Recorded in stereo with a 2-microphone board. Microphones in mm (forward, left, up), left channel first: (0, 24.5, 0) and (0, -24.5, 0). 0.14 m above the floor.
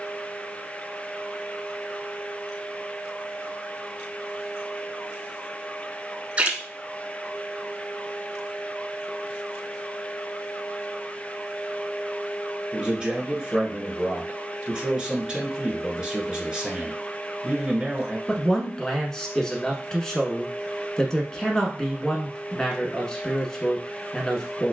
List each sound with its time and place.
6.4 s a splash: 25° right (ahead or behind), 0.7 m
12.7 s a man speaking: 15° right (ahead or behind), 2 m
18.3 s a man speaking: 15° left (ahead or behind), 1.1 m